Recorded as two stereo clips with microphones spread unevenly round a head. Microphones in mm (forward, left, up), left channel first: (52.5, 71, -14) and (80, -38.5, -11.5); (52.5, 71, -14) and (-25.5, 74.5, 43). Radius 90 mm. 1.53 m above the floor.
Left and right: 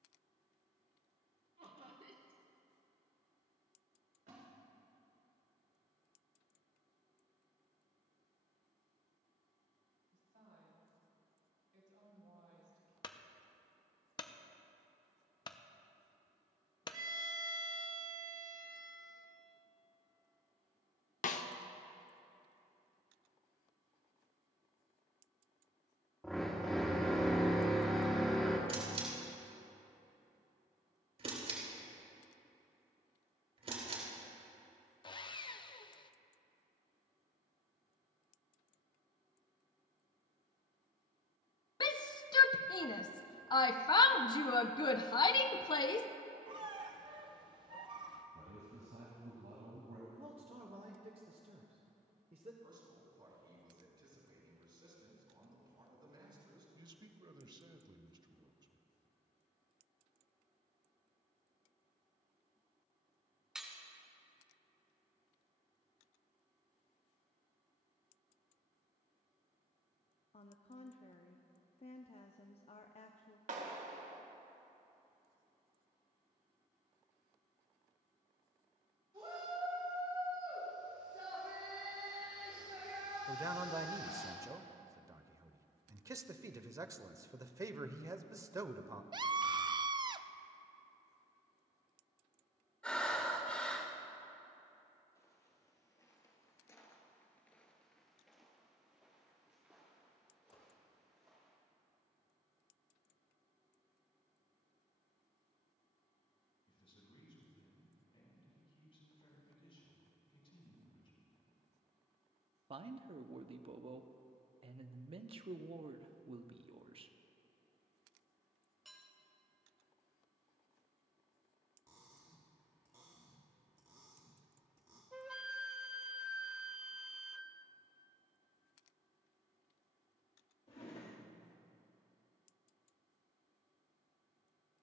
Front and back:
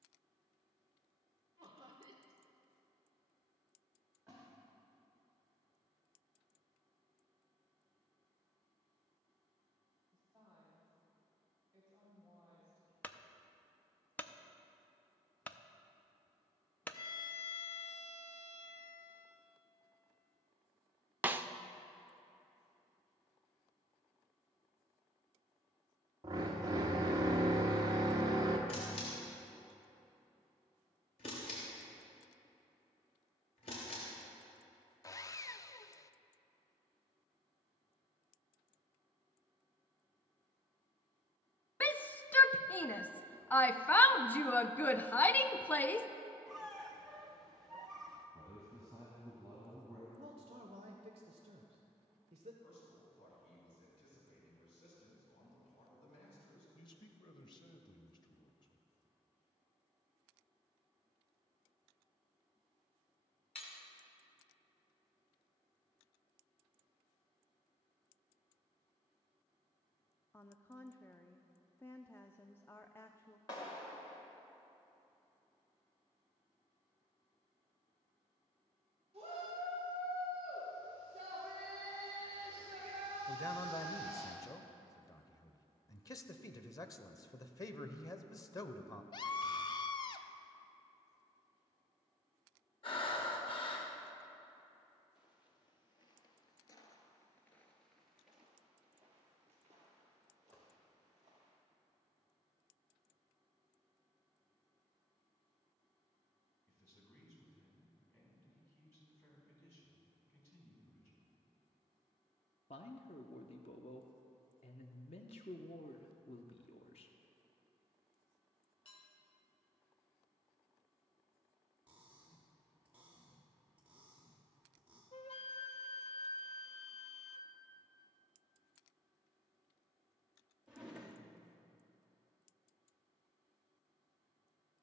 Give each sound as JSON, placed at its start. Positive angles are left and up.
{"t": 1.6, "sound": "laughter", "azimuth_deg": -135, "distance_m": 1.1}
{"t": 4.3, "sound": "a splash", "azimuth_deg": -100, "distance_m": 3.5}
{"t": 10.1, "sound": "a woman speaking", "azimuth_deg": -105, "distance_m": 3.5}
{"t": 13.0, "sound": "a clunk", "azimuth_deg": 115, "distance_m": 0.5}
{"t": 16.9, "sound": "a violin", "azimuth_deg": -25, "distance_m": 2.5}
{"t": 21.2, "sound": "a snare drum", "azimuth_deg": 105, "distance_m": 0.7}
{"t": 26.2, "sound": "a drill", "azimuth_deg": -170, "distance_m": 1.0}
{"t": 28.7, "sound": "a camera shutter", "azimuth_deg": -45, "distance_m": 3.5}
{"t": 35.0, "sound": "sawing", "azimuth_deg": 55, "distance_m": 0.5}
{"t": 41.8, "sound": "a shout", "azimuth_deg": 110, "distance_m": 0.5}
{"t": 46.5, "sound": "a squeak", "azimuth_deg": -120, "distance_m": 0.7}
{"t": 48.3, "sound": "a man speaking", "azimuth_deg": -90, "distance_m": 2.0}
{"t": 50.1, "sound": "a man speaking", "azimuth_deg": -135, "distance_m": 0.7}
{"t": 52.6, "sound": "a man speaking", "azimuth_deg": -30, "distance_m": 5.5}
{"t": 56.8, "sound": "a man speaking", "azimuth_deg": -25, "distance_m": 1.2}
{"t": 63.5, "sound": "breaking glass", "azimuth_deg": 10, "distance_m": 3.5}
{"t": 70.3, "sound": "a woman speaking", "azimuth_deg": 70, "distance_m": 0.7}
{"t": 73.5, "sound": "a clap", "azimuth_deg": -65, "distance_m": 1.5}
{"t": 79.1, "sound": "a shout", "azimuth_deg": -140, "distance_m": 4.5}
{"t": 83.3, "sound": "a man speaking", "azimuth_deg": -15, "distance_m": 0.8}
{"t": 89.1, "sound": "a scream", "azimuth_deg": -20, "distance_m": 0.5}
{"t": 92.8, "sound": "breathing", "azimuth_deg": 25, "distance_m": 3.0}
{"t": 95.2, "sound": "footsteps", "azimuth_deg": 45, "distance_m": 3.0}
{"t": 100.5, "sound": "a dropped coin", "azimuth_deg": 80, "distance_m": 3.5}
{"t": 106.7, "sound": "a man speaking", "azimuth_deg": 65, "distance_m": 4.5}
{"t": 112.7, "sound": "a man speaking", "azimuth_deg": -40, "distance_m": 0.7}
{"t": 118.8, "sound": "dishes clattering", "azimuth_deg": 15, "distance_m": 4.0}
{"t": 121.9, "sound": "cutlery clinking", "azimuth_deg": -140, "distance_m": 1.4}
{"t": 125.1, "sound": "a flute", "azimuth_deg": 0, "distance_m": 0.6}
{"t": 130.7, "sound": "a drawer", "azimuth_deg": 135, "distance_m": 1.4}